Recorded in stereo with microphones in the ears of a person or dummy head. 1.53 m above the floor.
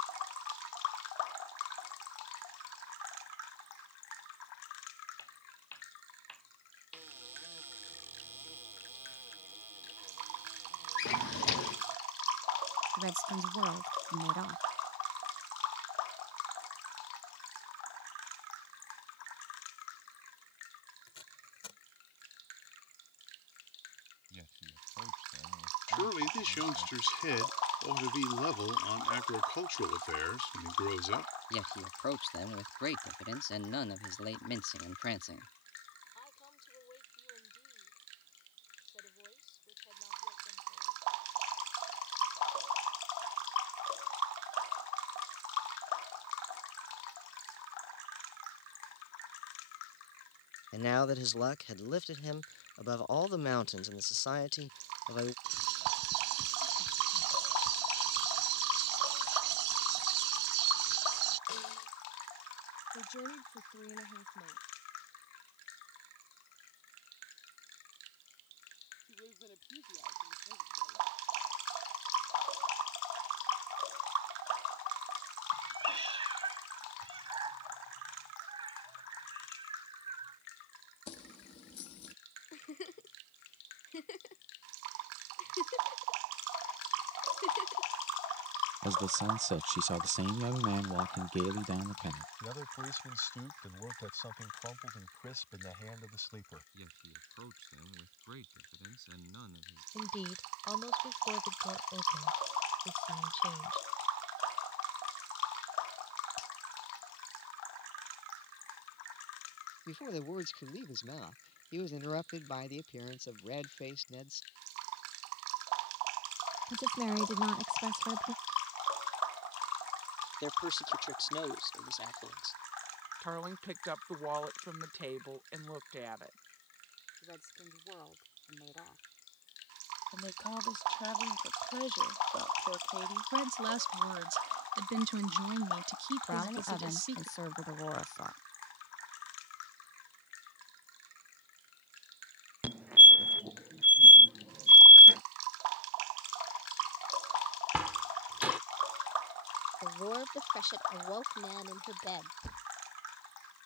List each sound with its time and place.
5.2 s footsteps: 15° left (ahead or behind); by 7.1 s centre (ahead or behind)
6.9 s a cupboard door: 15° right (ahead or behind)
11.0 s a drawer: 60° left (ahead or behind)
13.0 s a woman speaking: 75° right (ahead or behind)
21.1 s tape being pulled: 25° left (ahead or behind)
24.3 s a man speaking: 50° right (ahead or behind)
25.9 s a man speaking: 60° left (ahead or behind)
31.5 s a man speaking: 60° left (ahead or behind)
36.1 s a woman speaking: 25° left (ahead or behind)
50.7 s a man speaking: 80° left
55.4 s a bird: 65° right (ahead or behind)
61.5 s a snare drum: 75° left (ahead or behind)
62.9 s a woman speaking: 50° left (ahead or behind)
69.0 s a woman speaking: 30° left (ahead or behind)
75.5 s a cat meowing: 25° right (ahead or behind)
81.1 s keys jangling: 35° left (ahead or behind)
82.5 s a giggle: 35° left (ahead or behind)
88.8 s a man speaking: 35° right (ahead or behind)
92.4 s a man speaking: 15° left (ahead or behind)
96.7 s a man speaking: 85° right
99.9 s a woman speaking: 5° left (ahead or behind)
106.4 s a finger snap: 75° left (ahead or behind)
109.9 s a man speaking: 30° left (ahead or behind)
116.7 s a woman speaking: 5° right (ahead or behind)
120.4 s a man speaking: 20° left (ahead or behind)
123.2 s a woman speaking: 15° right (ahead or behind)
127.2 s a woman speaking: 15° left (ahead or behind)
130.1 s a woman speaking: 20° left (ahead or behind)
133.3 s a woman speaking: 70° right (ahead or behind)
136.3 s a woman speaking: 15° left (ahead or behind)
142.6 s a fire alarm: 5° right (ahead or behind)
147.7 s a door slam: 5° right (ahead or behind)
149.8 s a woman speaking: 20° left (ahead or behind)
152.4 s a thud: 5° right (ahead or behind)